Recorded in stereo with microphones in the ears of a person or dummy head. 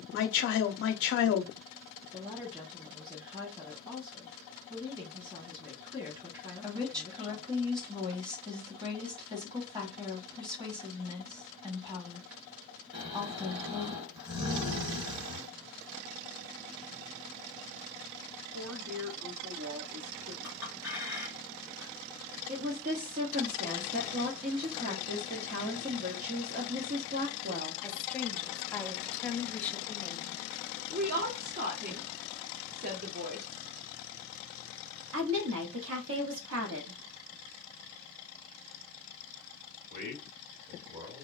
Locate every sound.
0.1 s a man speaking: 55° left (ahead or behind), 0.5 m
2.1 s a woman speaking: 10° right (ahead or behind), 1.3 m
6.6 s a woman speaking: 15° right (ahead or behind), 1.4 m
12.9 s snoring: 35° right (ahead or behind), 1.1 m
18.5 s a woman speaking: 75° right (ahead or behind), 0.8 m
20.4 s a clink: 10° right (ahead or behind), 1.6 m
22.5 s a woman speaking: 45° right (ahead or behind), 0.7 m
27.8 s a woman speaking: 15° left (ahead or behind), 0.6 m
30.9 s a woman speaking: 55° right (ahead or behind), 0.6 m
35.1 s a woman speaking: 70° right (ahead or behind), 0.8 m
39.9 s a man speaking: 50° right (ahead or behind), 1.1 m